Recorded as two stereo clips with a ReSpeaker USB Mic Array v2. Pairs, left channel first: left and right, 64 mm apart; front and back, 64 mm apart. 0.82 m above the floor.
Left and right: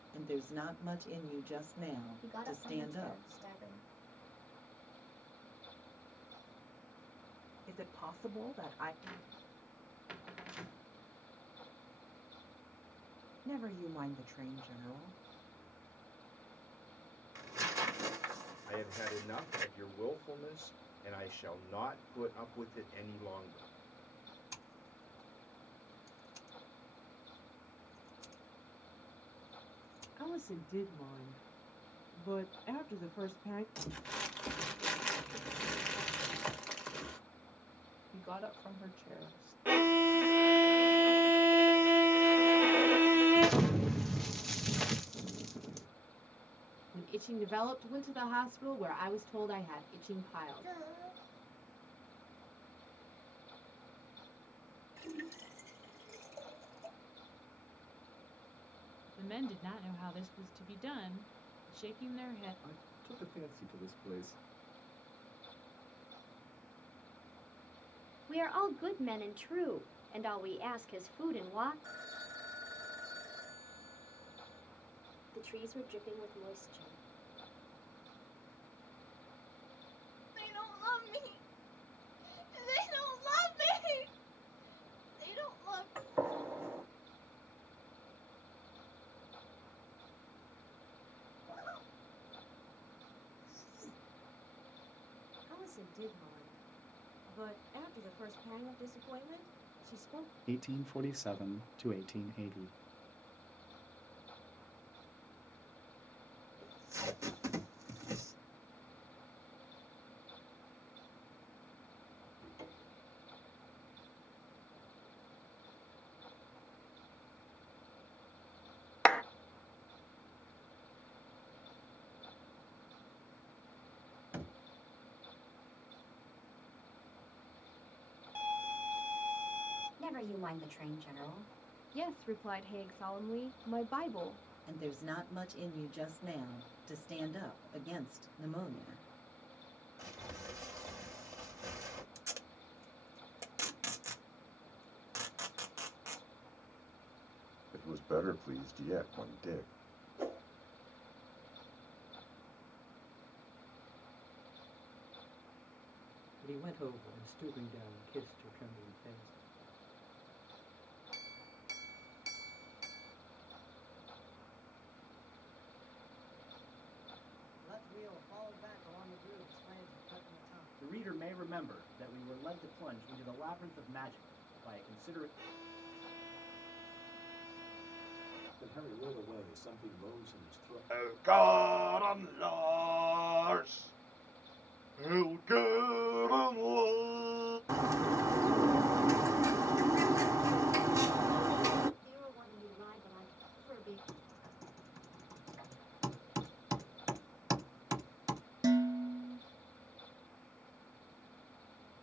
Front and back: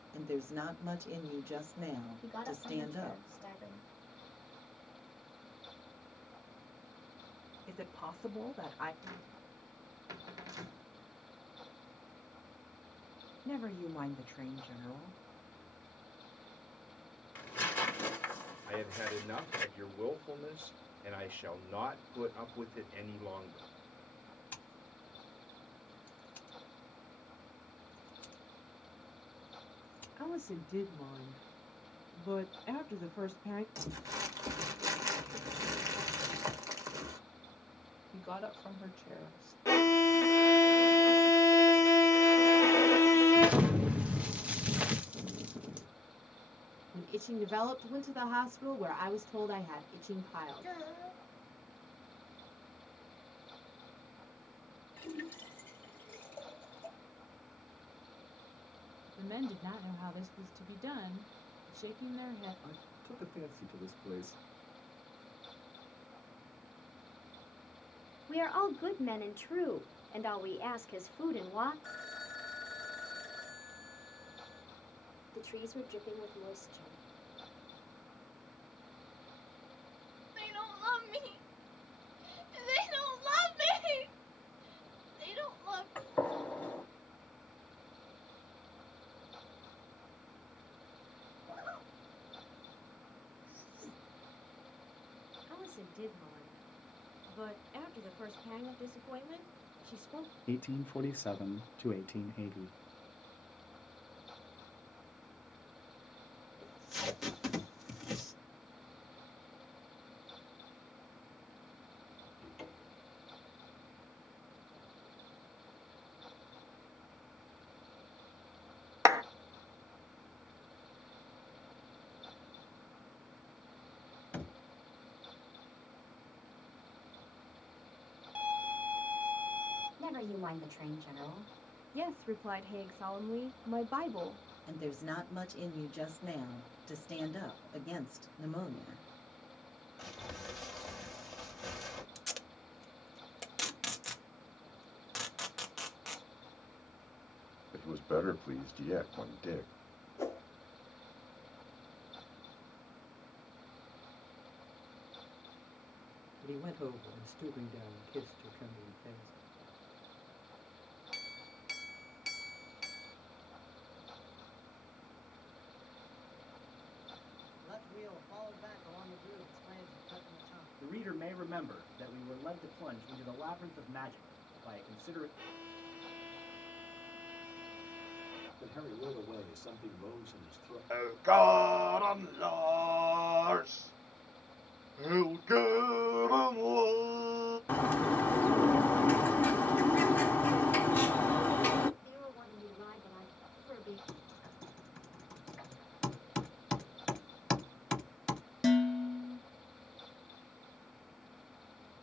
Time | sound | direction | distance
0.1 | a woman speaking | 140° right | 0.9 m
2.2 | a woman speaking | 70° right | 1.7 m
7.7 | a woman speaking | 110° right | 1.1 m
9.0 | a cupboard door | 165° right | 0.7 m
13.4 | a woman speaking | 55° right | 0.6 m
17.4 | tearing paper | 60° right | 1.5 m
18.6 | a man speaking | 115° left | 0.9 m
24.5 | scissors | 65° right | 1.7 m
30.2 | a woman speaking | 50° left | 0.9 m
33.8 | crumpling | 165° left | 1.0 m
38.1 | a woman speaking | 60° right | 0.9 m
39.6 | a violin | 35° right | 0.6 m
43.4 | an explosion | 165° left | 0.5 m
46.9 | a woman speaking | 145° right | 0.7 m
50.6 | a child speaking | 80° right | 0.8 m
55.0 | a splash | 60° right | 1.8 m
59.1 | a woman speaking | 170° right | 0.6 m
62.6 | a man speaking | 140° right | 1.5 m
68.3 | a woman speaking | 30° right | 0.8 m
71.8 | a phone ringing | 95° right | 1.2 m
75.3 | a woman speaking | 35° right | 1.0 m
80.4 | crying | 110° left | 1.0 m
86.0 | a gunshot | 60° right | 0.9 m
91.5 | a zipper | 125° left | 1.0 m
95.5 | a woman speaking | 110° right | 0.9 m
100.5 | a man speaking | 10° right | 0.5 m
106.6 | tape being pulled | 95° right | 1.4 m
112.4 | a cupboard door | 95° right | 0.9 m
119.0 | a clap | 160° left | 0.5 m
124.3 | a thud | 60° right | 0.8 m
128.3 | a violin | 125° right | 0.7 m
130.0 | a woman speaking | 175° right | 1.4 m
131.9 | a woman speaking | 145° left | 0.5 m
134.7 | a woman speaking | 45° right | 0.8 m
140.0 | crumpling | 85° right | 2 m
142.2 | tape being pulled | 90° right | 0.9 m
147.7 | a man speaking | 65° right | 0.8 m
150.2 | a whoosh | 45° right | 0.5 m
156.4 | a man speaking | 140° right | 0.8 m
161.1 | a clink | 90° right | 0.6 m
167.6 | a man speaking | 100° right | 1.9 m
170.8 | a man speaking | 130° right | 1.0 m
175.4 | a violin | 115° right | 0.9 m
178.6 | a man speaking | 95° right | 1.8 m
180.9 | singing | 140° right | 0.7 m
187.7 | a bird | 60° right | 0.7 m
192.0 | a woman speaking | 50° right | 1.5 m
194.1 | typing on a keyboard | 80° right | 1.9 m
198.6 | dishes clattering | 90° right | 0.6 m